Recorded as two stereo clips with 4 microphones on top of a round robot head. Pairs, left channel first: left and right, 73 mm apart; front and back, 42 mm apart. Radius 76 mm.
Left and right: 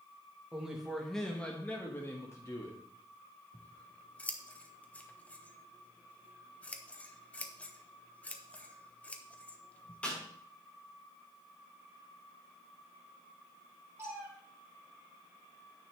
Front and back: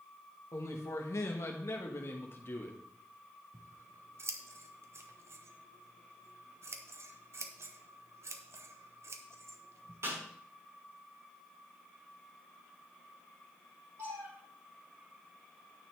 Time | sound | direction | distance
0.5 | a man speaking | 10° right | 1.3 m
3.5 | scissors | 160° left | 1.0 m
10.0 | a snare drum | 165° left | 5.5 m
14.0 | a cat meowing | 150° right | 5 m